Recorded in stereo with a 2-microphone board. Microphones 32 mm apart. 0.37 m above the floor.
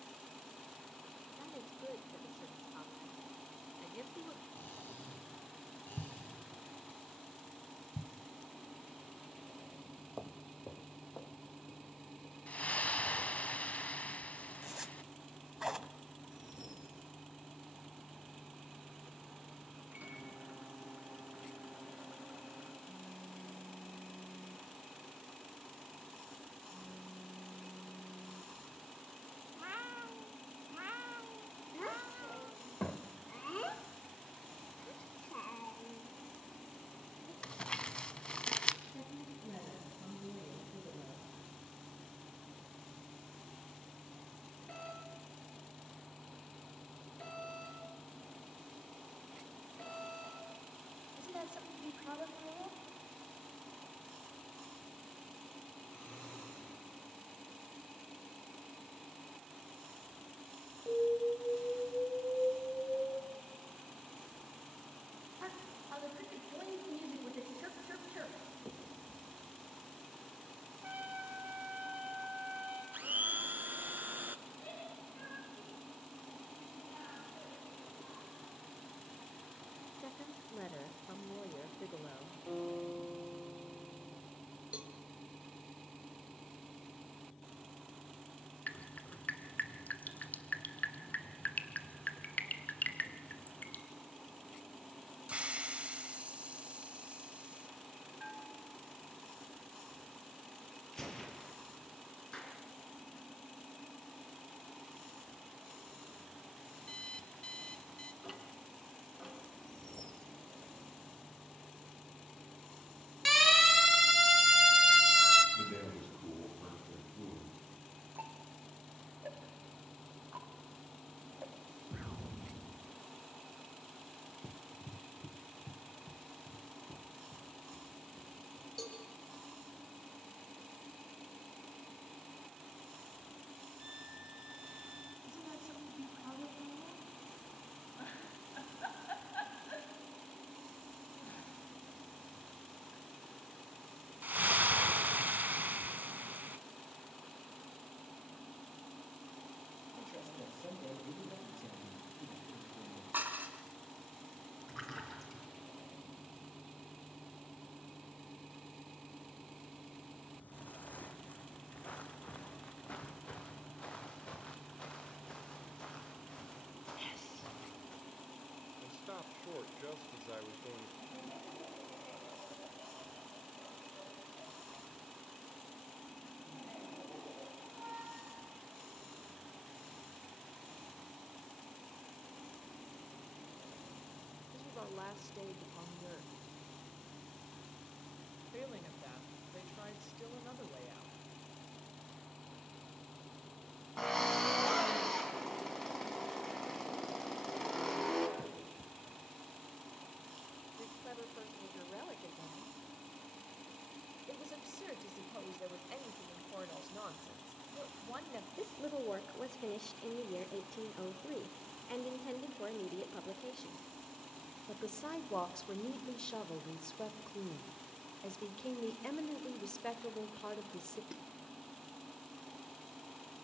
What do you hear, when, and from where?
1.4 s a woman speaking: 5° right (ahead or behind), 1.0 m
4.5 s cutlery clinking: 85° left, 7 m
6.0 s a thud: centre (ahead or behind), 0.6 m
10.2 s footsteps: 25° right (ahead or behind), 0.8 m; by 12.4 s 70° left (ahead or behind), 3 m
12.5 s a splash: 50° left (ahead or behind), 0.7 m
14.6 s a zipper: 20° right (ahead or behind), 0.8 m
16.3 s a whoosh: 15° right (ahead or behind), 5 m
19.9 s a microwave: 65° right (ahead or behind), 4 m
22.9 s a phone buzzing: 5° right (ahead or behind), 4.5 m
29.6 s a cat meowing: 60° right (ahead or behind), 0.6 m
31.7 s a child speaking: 35° left (ahead or behind), 1.1 m
37.4 s crumpling: 35° left (ahead or behind), 0.7 m
38.9 s a woman speaking: 10° left (ahead or behind), 8 m
44.7 s a doorbell: 40° left (ahead or behind), 7.5 m
51.2 s a woman speaking: 40° right (ahead or behind), 2.5 m
55.8 s snoring: 70° left (ahead or behind), 10 m
60.9 s an alarm: 5° left (ahead or behind), 3.5 m
65.4 s a woman speaking: 50° right (ahead or behind), 3.5 m
68.7 s a finger snap: 70° right (ahead or behind), 4.5 m
70.8 s a trumpet: 55° right (ahead or behind), 4 m
72.9 s a blender: 75° right (ahead or behind), 0.8 m
74.5 s a shout: 80° left, 9.5 m
79.9 s a woman speaking: 30° left (ahead or behind), 0.9 m
82.5 s a guitar: 35° left (ahead or behind), 5 m
84.7 s a cowbell: 40° right (ahead or behind), 1.7 m
88.7 s dripping: 60° left (ahead or behind), 1.3 m
95.3 s a hiss: 45° right (ahead or behind), 1.1 m
98.2 s a bell: 10° right (ahead or behind), 3.5 m
100.9 s a gunshot: 15° left (ahead or behind), 3.5 m
102.3 s a clap: 30° left (ahead or behind), 4 m
106.9 s an alarm clock: 30° left (ahead or behind), 1.1 m
108.2 s ticking: 5° right (ahead or behind), 4 m
109.6 s a whoosh: 25° left (ahead or behind), 1.1 m
113.2 s a siren: centre (ahead or behind), 5 m; by 115.5 s 10° right (ahead or behind), 3 m
115.5 s a man speaking: 40° left (ahead or behind), 10 m
118.2 s ticking: 65° right (ahead or behind), 4 m
121.9 s an explosion: 45° right (ahead or behind), 0.6 m
124.4 s running footsteps: 45° left (ahead or behind), 0.8 m
128.8 s a cowbell: 10° left (ahead or behind), 6 m
133.8 s a violin: 40° right (ahead or behind), 0.8 m
135.3 s a woman speaking: 30° right (ahead or behind), 3.5 m
138.0 s a giggle: 60° left (ahead or behind), 2.5 m
144.2 s a splash: 80° right, 0.5 m
149.9 s a man speaking: centre (ahead or behind), 7.5 m
153.1 s dishes clattering: 80° right, 2.5 m
154.7 s a splash: 10° left (ahead or behind), 5 m
160.3 s footsteps: 75° left (ahead or behind), 1.2 m; by 167.9 s 30° left (ahead or behind), 5 m
166.9 s whispering: 10° left (ahead or behind), 1.0 m
168.7 s a man speaking: 35° right (ahead or behind), 1.0 m
171.0 s laughter: 35° left (ahead or behind), 9 m
177.6 s a squeak: 65° right (ahead or behind), 4 m
184.5 s a woman speaking: 5° right (ahead or behind), 1.0 m
188.5 s a woman speaking: 15° right (ahead or behind), 1.6 m
194.0 s a drill: 10° left (ahead or behind), 3 m
198.4 s a finger snap: 10° left (ahead or behind), 5 m
200.8 s a woman speaking: 40° left (ahead or behind), 1.1 m
204.3 s a woman speaking: 20° right (ahead or behind), 1.2 m
208.6 s a woman speaking: 15° left (ahead or behind), 0.8 m
214.7 s a woman speaking: 25° left (ahead or behind), 1.0 m
221.1 s a snare drum: 20° right (ahead or behind), 1.3 m